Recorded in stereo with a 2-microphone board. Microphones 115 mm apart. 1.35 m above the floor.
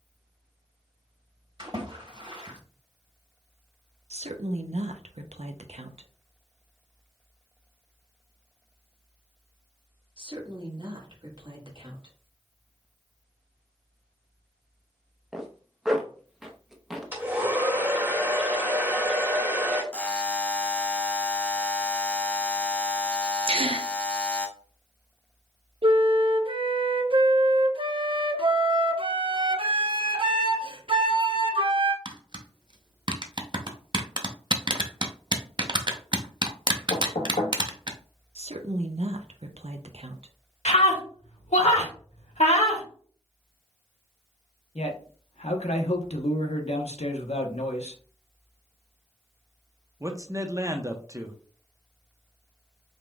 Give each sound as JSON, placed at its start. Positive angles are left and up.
{"t": 1.6, "sound": "a splash", "side_deg": -45, "distance_m": 2.5}
{"t": 4.1, "sound": "a woman speaking", "side_deg": -70, "distance_m": 0.7}
{"t": 10.2, "sound": "a woman speaking", "side_deg": -50, "distance_m": 1.7}
{"t": 15.3, "sound": "a zipper", "side_deg": -5, "distance_m": 0.9}
{"t": 17.1, "sound": "a hair dryer", "side_deg": -15, "distance_m": 2.0}
{"t": 19.9, "sound": "a buzzer", "side_deg": 10, "distance_m": 0.6}
{"t": 23.5, "sound": "a gasp", "side_deg": -55, "distance_m": 0.5}
{"t": 25.8, "sound": "a flute", "side_deg": -50, "distance_m": 0.6}
{"t": 32.0, "sound": "tapping", "side_deg": -45, "distance_m": 0.7}
{"t": 36.9, "sound": "knocking", "side_deg": 75, "distance_m": 1.4}
{"t": 38.4, "sound": "a woman speaking", "side_deg": -65, "distance_m": 0.6}
{"t": 40.6, "sound": "a scream", "side_deg": 80, "distance_m": 1.7}
{"t": 44.8, "sound": "a man speaking", "side_deg": 70, "distance_m": 1.0}
{"t": 50.0, "sound": "a man speaking", "side_deg": -30, "distance_m": 0.8}